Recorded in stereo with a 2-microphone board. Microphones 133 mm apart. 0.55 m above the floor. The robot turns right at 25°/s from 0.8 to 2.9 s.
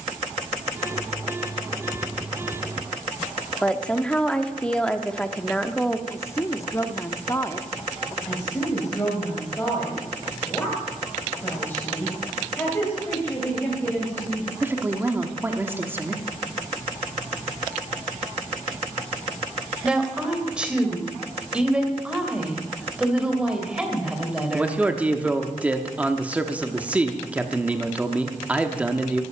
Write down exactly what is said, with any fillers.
But somehow I feel as if I could not go. As soon as Rohan saw it. As soon as Rohan saw it. What? cried she. Had this creature the impudence to perfectly well, quite rested, sir. Now I too, even I, the little white hen, have a letter. What your dear girl did on the surface of the sea, Captain Nemo told me, I've done in the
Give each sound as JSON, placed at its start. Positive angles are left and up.
{"t": 3.6, "sound": "a woman speaking", "side_deg": 10, "distance_m": 0.7}
{"t": 6.1, "sound": "a woman speaking", "side_deg": 20, "distance_m": 0.7}
{"t": 8.3, "sound": "a woman speaking", "side_deg": 15, "distance_m": 3.0}
{"t": 14.6, "sound": "a woman speaking", "side_deg": -15, "distance_m": 1.2}
{"t": 19.8, "sound": "a woman speaking", "side_deg": -10, "distance_m": 2.0}
{"t": 24.5, "sound": "a man speaking", "side_deg": -10, "distance_m": 0.9}